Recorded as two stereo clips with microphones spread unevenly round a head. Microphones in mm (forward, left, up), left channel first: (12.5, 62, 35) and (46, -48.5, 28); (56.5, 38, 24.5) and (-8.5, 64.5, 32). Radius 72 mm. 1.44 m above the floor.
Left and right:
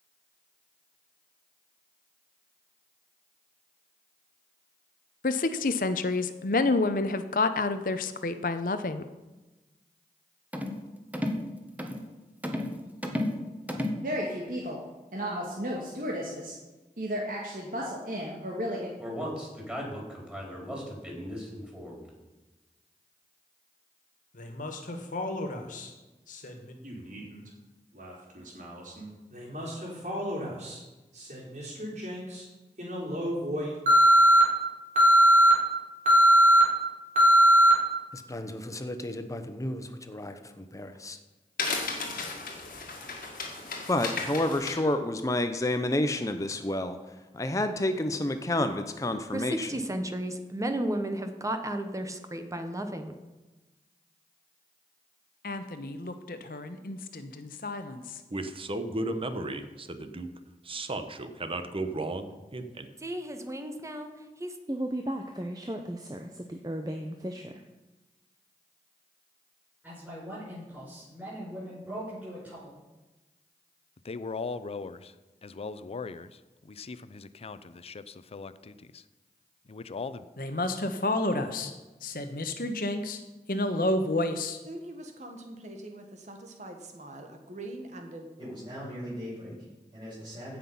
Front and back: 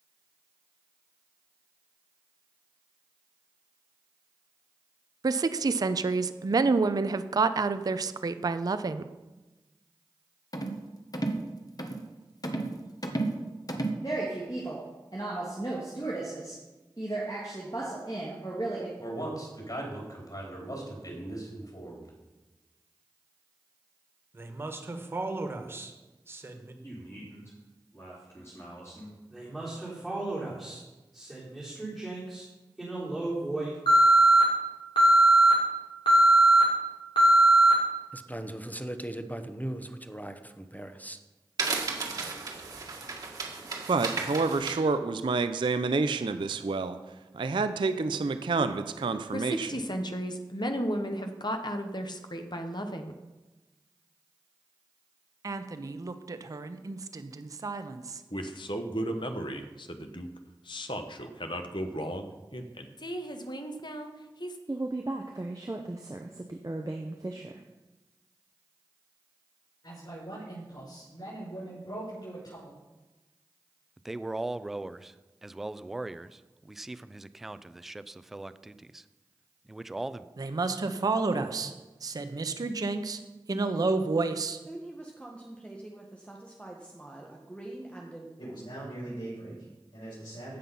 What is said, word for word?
For sixty centuries, men and women have got out of their scrape by loving. Very few people, and almost no stewardesses, either actually bustle in or really. For once, the guidebook compiler must have been misinformed. They must have followed us, said Mi- You needn't, laughed Miss Mallison. They must have followed us, said Mister Jenks in a low voice. His plans were facilitated by the news which arrived from Paris. But, however short was my examination of this well, I had taken some account of its conformation. For sixty centuries, men and women have got out of their scrape by loving. Anthony looked at her an instant in silence. With so good a memory, said the Duke, Sancho cannot go wrong in any. See his wings now? He's... He will be back very shortly, sir, said the urbane Fisher. As by one impulse, men and women broke into a tumble. But they were all rowers, as well as warriors, we see from his account of the ships of Philoctetes, in which all the... They must have followed us, said Mister Jenks in a low voice. Soon he was contemplating with a satisfied smile a green and an... It was now nearly daybreak, and as the savage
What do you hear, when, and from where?
5.2 s a woman speaking: 125° left, 0.7 m
10.5 s a rattle: straight ahead, 1.4 m
14.0 s a woman speaking: 85° right, 1.6 m
19.0 s a man speaking: 5° left, 4.5 m
24.3 s a man speaking: 100° left, 1.8 m
26.8 s a man speaking: 90° right, 3.5 m
29.3 s a man speaking: 115° right, 3.5 m
33.9 s an alarm: 60° right, 3.5 m
38.1 s a man speaking: 40° left, 1.1 m
41.6 s a crack: 135° left, 1.7 m
43.9 s a man speaking: 175° left, 0.6 m
49.3 s a woman speaking: 10° right, 0.9 m
55.4 s a woman speaking: 120° left, 1.0 m
58.3 s a man speaking: 30° right, 0.9 m
63.0 s a woman speaking: 10° right, 1.4 m
64.7 s a woman speaking: 140° right, 0.6 m
69.8 s a man speaking: straight ahead, 6.5 m
74.0 s a man speaking: 70° left, 0.6 m
80.4 s a man speaking: 130° left, 1.0 m
84.7 s a woman speaking: 100° right, 1.5 m
88.4 s a man speaking: 25° right, 6 m